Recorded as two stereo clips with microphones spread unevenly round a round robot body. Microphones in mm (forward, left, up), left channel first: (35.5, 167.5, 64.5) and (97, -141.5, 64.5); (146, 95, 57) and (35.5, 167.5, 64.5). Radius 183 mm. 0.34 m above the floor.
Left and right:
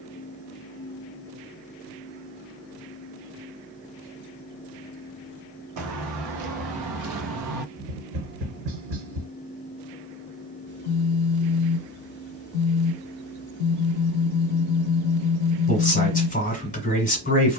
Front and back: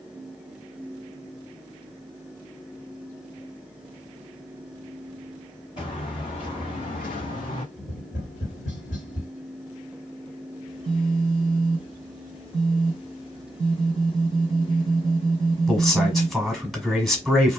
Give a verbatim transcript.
Both sides fought with the greatest bravery.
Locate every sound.
5.8 s footsteps: 100° right, 1.2 m; by 7.7 s 35° right, 0.9 m
7.8 s tapping: 85° right, 1.3 m
10.7 s a phone buzzing: 55° right, 1.9 m
15.7 s a man speaking: 50° left, 1.7 m